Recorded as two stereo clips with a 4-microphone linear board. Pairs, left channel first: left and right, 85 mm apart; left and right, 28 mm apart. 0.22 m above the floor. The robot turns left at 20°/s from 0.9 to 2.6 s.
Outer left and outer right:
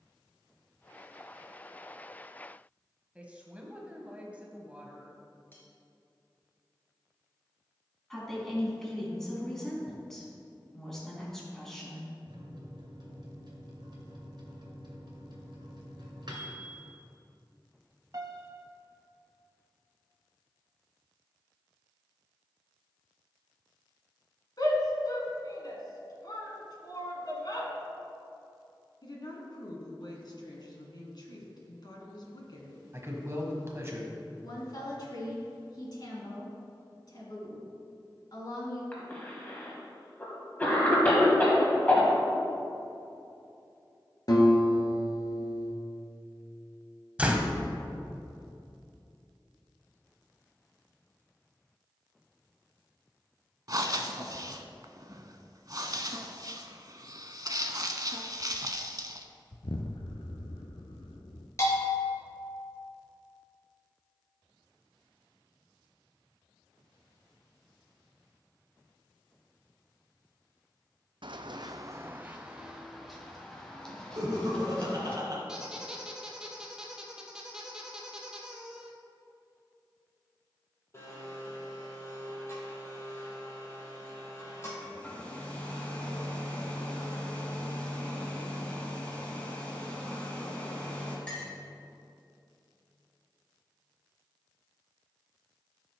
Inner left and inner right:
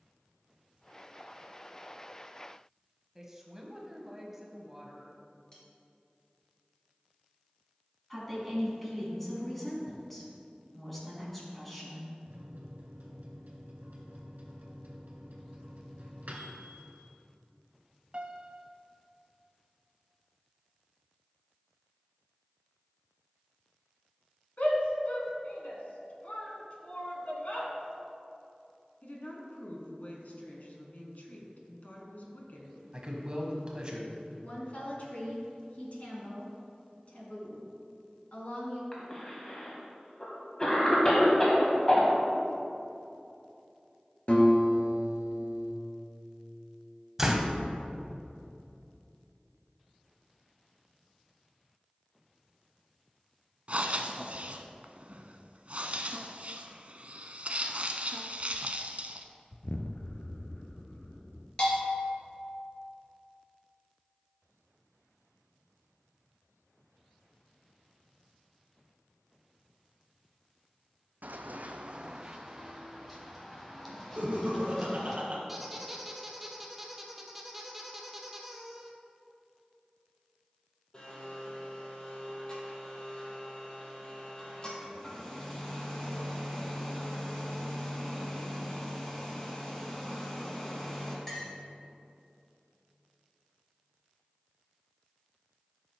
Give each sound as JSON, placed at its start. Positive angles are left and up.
{"t": 3.1, "sound": "a woman speaking", "side_deg": -15, "distance_m": 1.4}
{"t": 5.5, "sound": "cutlery clinking", "side_deg": 25, "distance_m": 2.5}
{"t": 8.1, "sound": "a woman speaking", "side_deg": 5, "distance_m": 2.5}
{"t": 12.3, "sound": "a microwave", "side_deg": -65, "distance_m": 1.8}
{"t": 18.1, "sound": "a piano", "side_deg": -45, "distance_m": 0.6}
{"t": 24.6, "sound": "a shout", "side_deg": 50, "distance_m": 1.8}
{"t": 29.0, "sound": "a woman speaking", "side_deg": 60, "distance_m": 1.7}
{"t": 32.9, "sound": "a man speaking", "side_deg": -30, "distance_m": 1.3}
{"t": 34.4, "sound": "a woman speaking", "side_deg": 55, "distance_m": 2.5}
{"t": 38.9, "sound": "a cough", "side_deg": 20, "distance_m": 1.5}
{"t": 44.3, "sound": "a guitar", "side_deg": 50, "distance_m": 2.0}
{"t": 47.2, "sound": "a door slam", "side_deg": -15, "distance_m": 0.8}
{"t": 53.7, "sound": "breathing", "side_deg": -50, "distance_m": 0.6}
{"t": 59.5, "sound": "an explosion", "side_deg": 85, "distance_m": 0.6}
{"t": 61.6, "sound": "a bell", "side_deg": 35, "distance_m": 2.0}
{"t": 71.2, "sound": "running footsteps", "side_deg": -75, "distance_m": 0.6}
{"t": 74.2, "sound": "laughter", "side_deg": -50, "distance_m": 2.5}
{"t": 75.5, "sound": "a squeak", "side_deg": -5, "distance_m": 1.0}
{"t": 80.9, "sound": "a blender", "side_deg": 30, "distance_m": 2.5}
{"t": 84.8, "sound": "a hair dryer", "side_deg": 20, "distance_m": 1.6}
{"t": 91.3, "sound": "a clink", "side_deg": 15, "distance_m": 3.0}